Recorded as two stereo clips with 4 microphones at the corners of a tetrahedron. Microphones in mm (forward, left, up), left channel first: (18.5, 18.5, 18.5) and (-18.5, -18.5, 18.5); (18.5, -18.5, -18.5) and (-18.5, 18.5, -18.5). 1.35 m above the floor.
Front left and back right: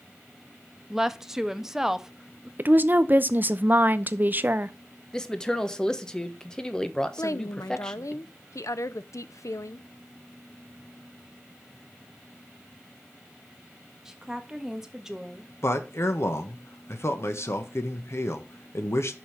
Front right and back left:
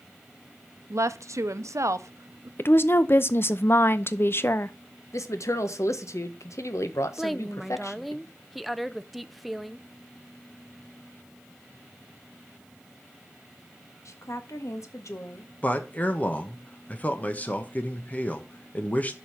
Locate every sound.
0.9 s a woman speaking: 145° left, 0.6 m
2.6 s a woman speaking: 85° right, 0.6 m
5.1 s a woman speaking: 30° right, 1.0 m
7.2 s a woman speaking: 45° left, 0.6 m
14.1 s a woman speaking: 55° right, 1.4 m
15.6 s a man speaking: 15° left, 1.3 m